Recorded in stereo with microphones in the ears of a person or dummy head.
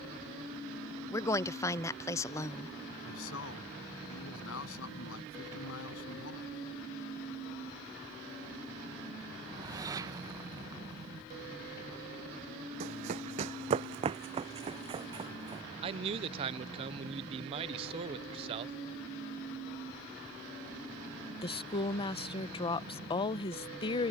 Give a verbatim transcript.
We're going to find that place alone. If so, it's now something like fifty miles from home. I knew the time would come when you'd be mighty sore with yourself. The schoolmaster drops all his theories.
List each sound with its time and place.
1.1 s a woman speaking: 15° left (ahead or behind)
3.0 s a man speaking: 85° left
9.4 s a whoosh: 20° right (ahead or behind)
12.8 s running footsteps: 40° right (ahead or behind); by 15.6 s 25° right (ahead or behind)
15.8 s a man speaking: 35° right (ahead or behind)
21.4 s a woman speaking: 30° left (ahead or behind)